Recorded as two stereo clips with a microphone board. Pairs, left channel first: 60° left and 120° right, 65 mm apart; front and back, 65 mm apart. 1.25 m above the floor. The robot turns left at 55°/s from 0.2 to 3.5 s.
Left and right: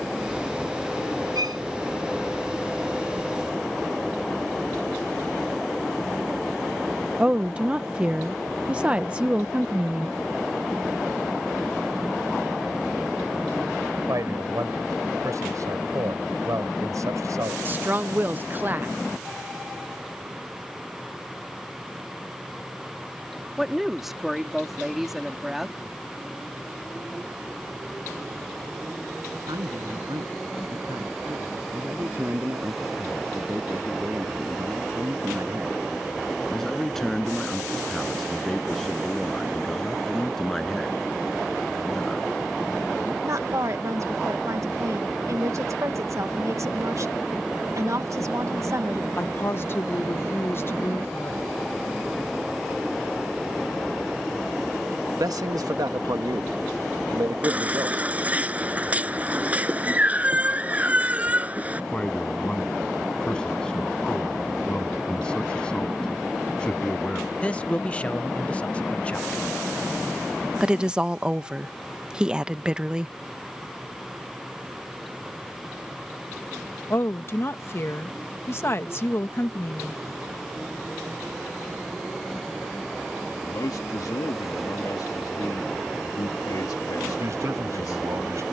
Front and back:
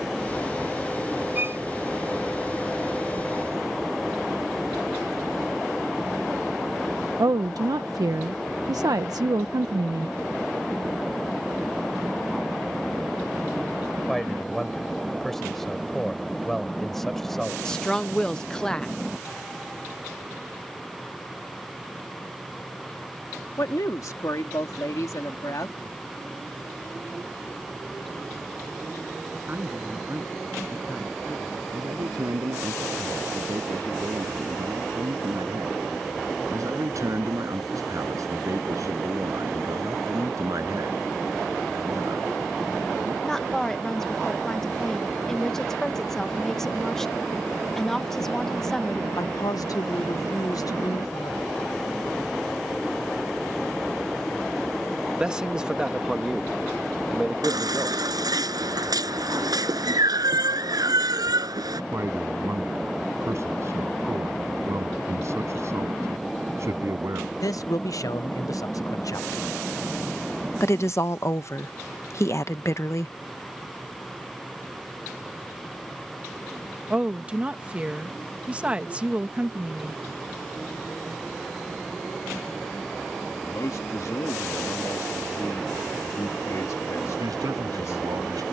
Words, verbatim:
Oh, do not fear. Besides, you will accompany me. Quite a wonder. Person so poor, well, in such solace. Strong wills clash. What news? Queried both ladies in a breath. I am ready to As I returned to my uncle's palace, the vapors of the wine got up into my head. Not far it runs before it finds a plain, in which it spreads itself and makes it marshy, and oft his wanton summer I positively refuse to leave here. Blessings for that upon you. May the good result. Quite a wonder. Persons so poor, well, in such solace, should be aware of. This will be shown in the subsequent chapter. But it is all over, he added bitterly. Oh, do not fear. Besides, you will accompany me. Most deserving, almost being replaced by Mister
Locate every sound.
1.4 s a violin: 120° right; by 1.6 s 135° right
7.2 s a woman speaking: 170° left
14.1 s a man speaking: 85° right
17.6 s a woman speaking: 75° right
23.6 s a woman speaking: 35° right
29.3 s a man speaking: 120° right
31.7 s a man speaking: 175° right
36.5 s a man speaking: 145° left
43.2 s a woman speaking: 85° right
49.2 s a woman speaking: 10° left
55.2 s a man speaking: 105° right
57.4 s a baby crying: 170° left
61.9 s a man speaking: 135° left
67.4 s a man speaking: 10° right
70.6 s a woman speaking: 45° right
76.9 s a woman speaking: 110° left
83.4 s a man speaking: 35° left
87.2 s a man speaking: 160° right